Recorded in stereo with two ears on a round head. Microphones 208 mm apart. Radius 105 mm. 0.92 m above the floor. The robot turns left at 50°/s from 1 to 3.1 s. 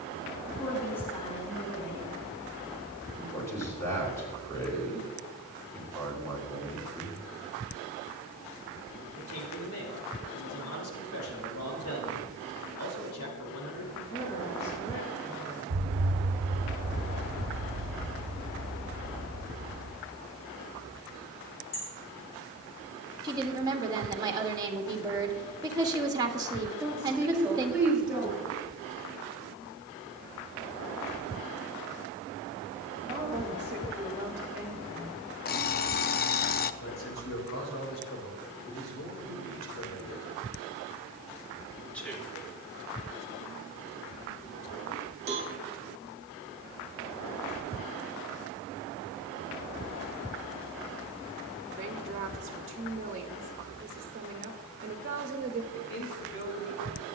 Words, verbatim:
for the Son moving. What is that, pray? Pardon my language. It came from the mail. It's an honest confession of a wrong done. Also a check for one hundred dollars. She didn't remember then that my other name would be Bird, because she was half asleep, and didn't so, think... Please don't. How long is sick to amount to anything? But since you have caused all this trouble, it is your duty to remedy it. Two. Bank draft is for two millions. This is coming up, and a thousand a day. Instability.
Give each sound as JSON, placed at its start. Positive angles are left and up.
{"t": 0.5, "sound": "a woman speaking", "azimuth_deg": 170, "distance_m": 7.0}
{"t": 3.1, "sound": "a man speaking", "side_deg": 10, "distance_m": 4.5}
{"t": 9.2, "sound": "a man speaking", "side_deg": 70, "distance_m": 4.5}
{"t": 13.9, "sound": "a woman speaking", "side_deg": 30, "distance_m": 3.0}
{"t": 15.7, "sound": "an explosion", "side_deg": -60, "distance_m": 1.0}
{"t": 21.7, "sound": "hammering", "side_deg": 65, "distance_m": 6.5}
{"t": 23.2, "sound": "a woman speaking", "side_deg": -20, "distance_m": 1.9}
{"t": 26.8, "sound": "a woman speaking", "side_deg": -5, "distance_m": 5.0}
{"t": 33.0, "sound": "a woman speaking", "side_deg": -25, "distance_m": 2.0}
{"t": 35.5, "sound": "an alarm clock", "side_deg": 40, "distance_m": 0.5}
{"t": 36.8, "sound": "a man speaking", "side_deg": 65, "distance_m": 4.0}
{"t": 41.9, "sound": "a man speaking", "side_deg": 5, "distance_m": 3.0}
{"t": 45.3, "sound": "a cowbell", "side_deg": -30, "distance_m": 1.8}
{"t": 51.8, "sound": "a woman speaking", "side_deg": -35, "distance_m": 1.4}
{"t": 55.7, "sound": "a man speaking", "side_deg": 55, "distance_m": 4.0}